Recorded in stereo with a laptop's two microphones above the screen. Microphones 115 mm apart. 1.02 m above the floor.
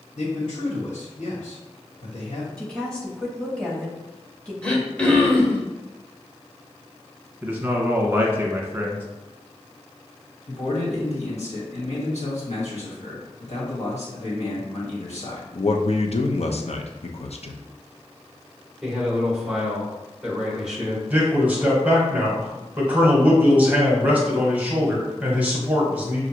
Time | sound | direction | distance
0.1 | a man speaking | 80° left | 1.6 m
2.6 | a woman speaking | 5° left (ahead or behind) | 1.9 m
4.6 | throat clearing | 10° left (ahead or behind) | 0.9 m
7.4 | a man speaking | 15° right (ahead or behind) | 1.2 m
10.5 | a man speaking | 70° left (ahead or behind) | 1.7 m
15.5 | a man speaking | 65° left (ahead or behind) | 0.6 m
18.8 | a man speaking | 5° right (ahead or behind) | 0.7 m
21.1 | a man speaking | 15° right (ahead or behind) | 1.0 m